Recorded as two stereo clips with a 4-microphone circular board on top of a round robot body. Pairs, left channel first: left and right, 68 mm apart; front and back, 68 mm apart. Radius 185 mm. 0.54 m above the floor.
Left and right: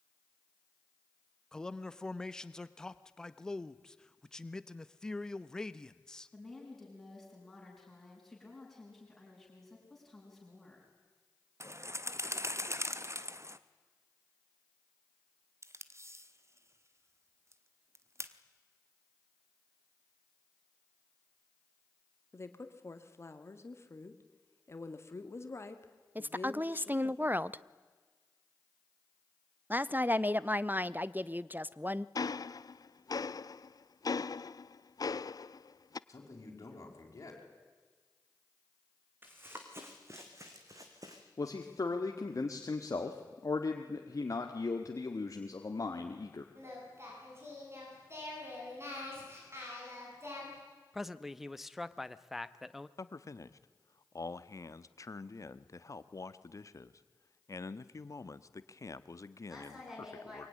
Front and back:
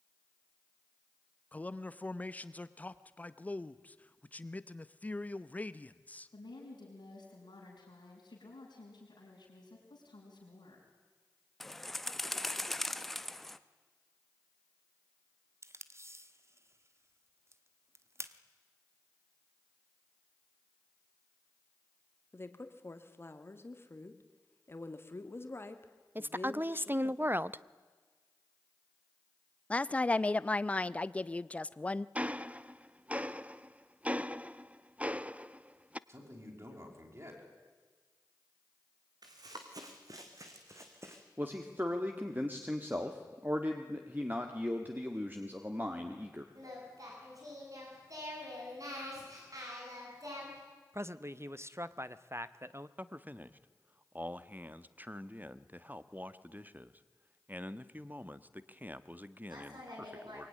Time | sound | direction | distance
1.5 | a man speaking | 25° left | 1.2 m
6.3 | a woman speaking | 5° left | 6 m
11.6 | a bird | 85° right | 1.2 m
15.6 | tape being pulled | 135° right | 1.3 m
22.3 | a woman speaking | 50° left | 2 m
26.1 | a woman speaking | 135° right | 0.8 m
29.7 | a woman speaking | 55° right | 0.7 m
32.1 | ticking | 110° left | 0.6 m
36.1 | a man speaking | 135° left | 5.5 m
39.2 | running footsteps | 150° right | 2.5 m
41.4 | a man speaking | 120° left | 1.8 m
46.5 | singing | 145° right | 8 m
50.9 | a man speaking | 175° right | 1.1 m
53.0 | a man speaking | 120° left | 1.2 m
59.5 | a woman speaking | 175° right | 8.5 m